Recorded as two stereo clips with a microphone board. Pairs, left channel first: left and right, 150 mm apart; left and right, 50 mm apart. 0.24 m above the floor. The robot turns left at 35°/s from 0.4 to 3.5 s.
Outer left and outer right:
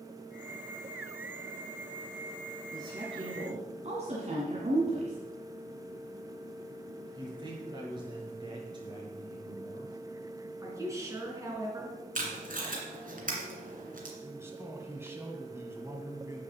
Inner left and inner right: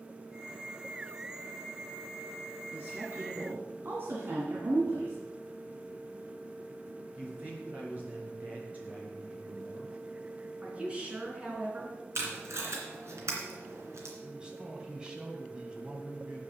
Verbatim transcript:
Disreputable. Also found their own place. You think that I was then dead to agony anymore? Are you sure, however?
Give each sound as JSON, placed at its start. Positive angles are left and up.
{"t": 2.7, "sound": "a woman speaking", "side_deg": -25, "distance_m": 1.9}
{"t": 7.2, "sound": "a man speaking", "side_deg": -30, "distance_m": 4.5}
{"t": 10.6, "sound": "a woman speaking", "side_deg": -20, "distance_m": 3.5}
{"t": 12.2, "sound": "tape being pulled", "side_deg": -65, "distance_m": 2.5}
{"t": 14.2, "sound": "a man speaking", "side_deg": -15, "distance_m": 2.0}